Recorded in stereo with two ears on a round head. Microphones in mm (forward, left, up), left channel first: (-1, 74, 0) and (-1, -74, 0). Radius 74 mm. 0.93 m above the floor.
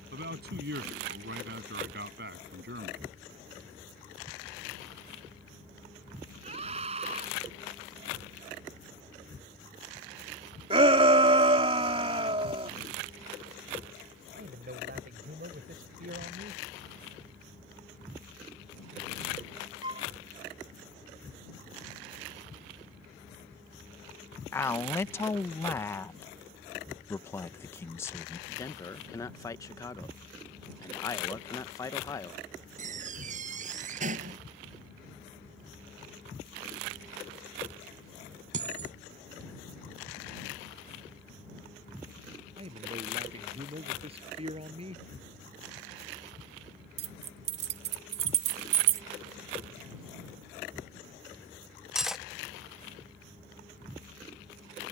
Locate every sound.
0.1 s a man speaking: 65° right (ahead or behind)
6.4 s a scream: 40° right (ahead or behind)
10.7 s a shout: 35° right (ahead or behind)
14.3 s a man speaking: 55° right (ahead or behind)
19.8 s a flute: 30° right (ahead or behind)
24.5 s a man speaking: 15° left (ahead or behind)
28.5 s a man speaking: 20° left (ahead or behind)
32.8 s a door slam: 50° right (ahead or behind)
38.5 s a dropped coin: 50° right (ahead or behind)
42.6 s a man speaking: 35° right (ahead or behind)
47.0 s keys jangling: 70° right (ahead or behind)
52.0 s cutlery clinking: 5° right (ahead or behind)